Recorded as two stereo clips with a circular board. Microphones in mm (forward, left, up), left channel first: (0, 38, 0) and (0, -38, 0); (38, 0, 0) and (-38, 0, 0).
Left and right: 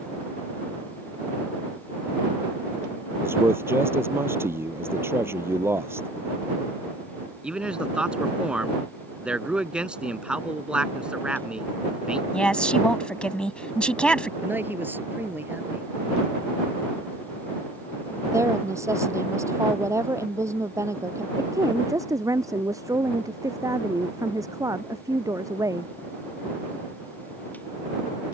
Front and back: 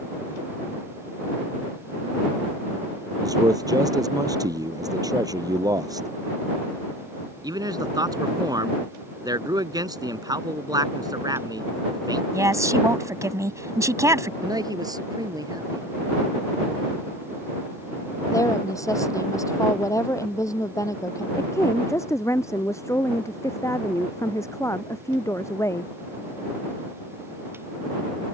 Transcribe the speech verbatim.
is worth just as much to you as the treasure you lost. Even as the thoughts were formed, there grew against the impalpable blackness that wrapped me faint. Yes, she won't forgive me, and she can't forgive me. Tonight he was supremely happy. There of necessity must fall whatever in bosom of Bendigo can. It came just as Remsen was strolling into Fifth Avenue from his club a few doors away.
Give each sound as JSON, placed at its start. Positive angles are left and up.
{"t": 3.2, "sound": "a man speaking", "azimuth_deg": -145}
{"t": 7.4, "sound": "a man speaking", "azimuth_deg": -165}
{"t": 12.3, "sound": "a woman speaking", "azimuth_deg": 160}
{"t": 14.4, "sound": "a man speaking", "azimuth_deg": -155}
{"t": 18.3, "sound": "a woman speaking", "azimuth_deg": -40}
{"t": 21.4, "sound": "a woman speaking", "azimuth_deg": -50}